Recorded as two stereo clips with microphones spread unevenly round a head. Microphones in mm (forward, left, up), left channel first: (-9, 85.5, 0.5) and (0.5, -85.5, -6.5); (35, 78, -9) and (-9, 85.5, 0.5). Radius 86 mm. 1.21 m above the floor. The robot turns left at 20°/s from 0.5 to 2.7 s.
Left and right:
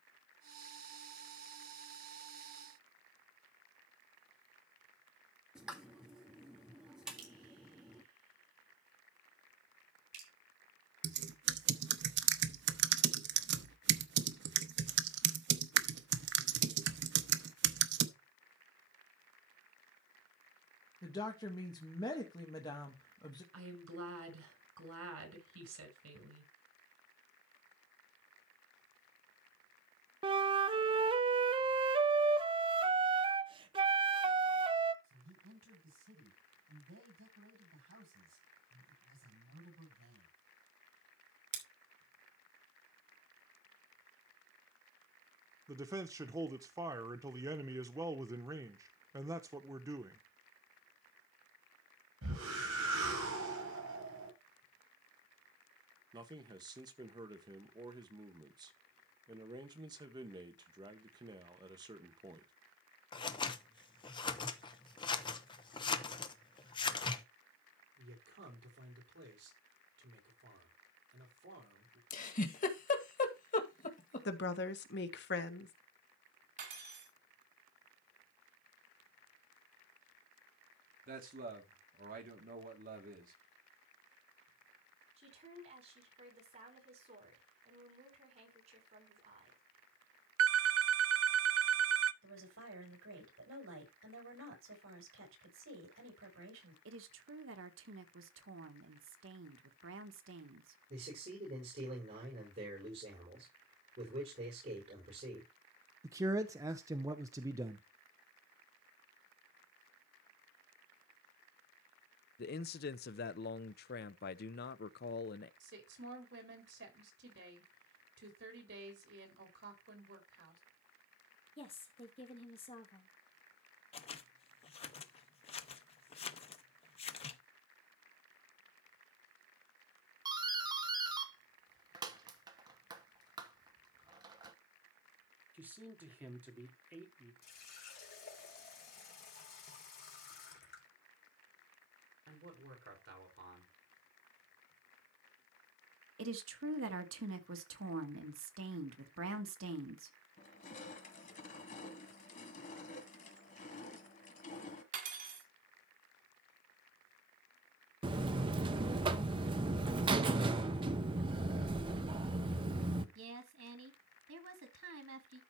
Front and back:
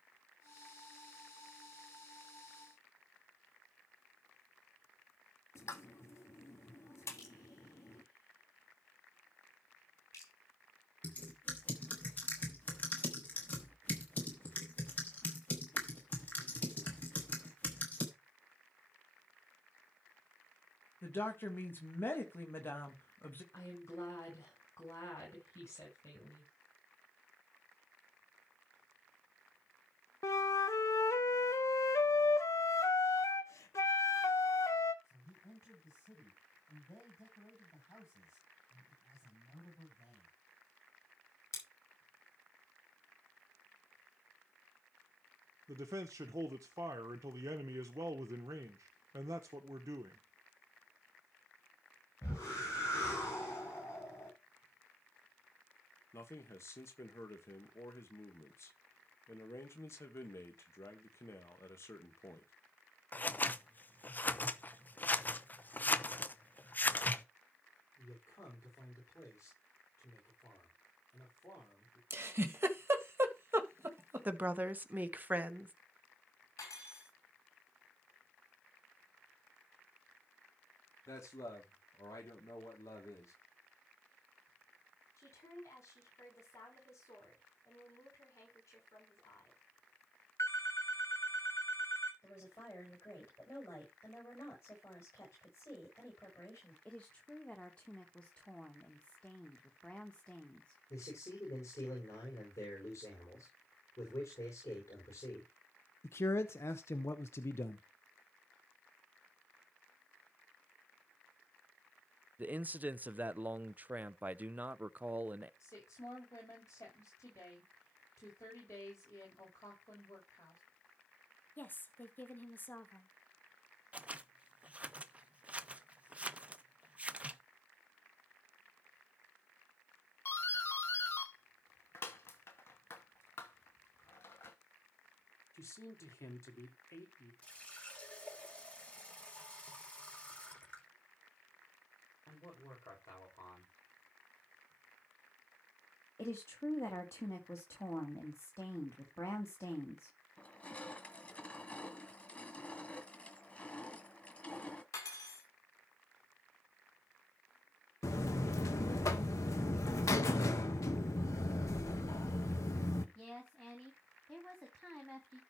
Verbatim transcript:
The doctor means medically, madame. Obs- I am glad, glad, he said faintly. So he entered the city, and they decorated the houses, and it was a notable day. The defense should hold its fire until the enemy is well within range, and that's what we're doing. Nothing has since been heard of him or his movements, and arrangements have been made to drag the canal at a certain point. We have come to find a place to make a farm, and a farm... The brothers make friends. That's love, or I don't know what love is. She turned as she heard the sound of his sword, and removed her handkerchief from his eyes. There was a fire in the grate, but no light, and there were not, so far as Ketch could see, any preparations. It is true that our tunic was torn and stained with brown stains. They succeeded in stealing nine of their loose animals, with which they escaped unperceived. The curates asked him what was to be done. The incidents of that long tramp I do not recall in... Six more women sentenced today to thirty days in Occoquan workhouse. Yes, they've given him a sovereign. She seemed to him to be eight feet. And what work art thou upon? It is true that our tunic was torn and stained with brown stains. Yes, Annie. There was a time after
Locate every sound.
5.5 s a pop: straight ahead, 1.7 m
7.2 s dripping: 45° right, 6.5 m
11.0 s typing on a keyboard: 85° right, 0.8 m
21.0 s a woman speaking: 25° left, 1.7 m
23.5 s a woman speaking: 75° right, 5 m
30.2 s a flute: 25° right, 0.6 m
35.0 s a man speaking: 65° right, 8 m
41.5 s scissors: 35° right, 2.5 m
45.7 s a man speaking: 155° right, 0.8 m
52.2 s a whoosh: 75° right, 5.5 m
56.1 s a man speaking: 20° right, 1.6 m
63.1 s scissors: 30° left, 0.8 m
68.0 s a man speaking: 55° right, 4.5 m
72.1 s a giggle: 140° left, 1.7 m
74.2 s a woman speaking: 115° left, 1.4 m
76.6 s cutlery clinking: 35° right, 4.5 m
81.1 s a man speaking: 40° right, 2 m
85.2 s a woman speaking: 30° right, 5 m
90.4 s a phone ringing: 75° right, 0.5 m
92.2 s a woman speaking: 70° right, 4.5 m
96.8 s a woman speaking: 85° right, 1.4 m
100.9 s a man speaking: 35° right, 5 m
106.0 s a man speaking: 15° right, 0.7 m
112.4 s a man speaking: 110° left, 0.5 m
115.6 s a woman speaking: 55° right, 4.5 m
121.6 s a woman speaking: 35° left, 2 m
123.9 s scissors: 135° left, 0.6 m
130.2 s a doorbell: 20° right, 1.0 m
135.5 s a man speaking: 5° right, 2.5 m
137.4 s a running tap: 55° left, 3 m
142.3 s a man speaking: 55° right, 5 m
146.2 s a woman speaking: 70° right, 1.6 m
150.4 s crushing: 55° left, 1.8 m
154.9 s cutlery clinking: 40° right, 1.6 m
158.0 s a buzzer: 20° right, 0.8 m
163.2 s a woman speaking: 95° right, 2 m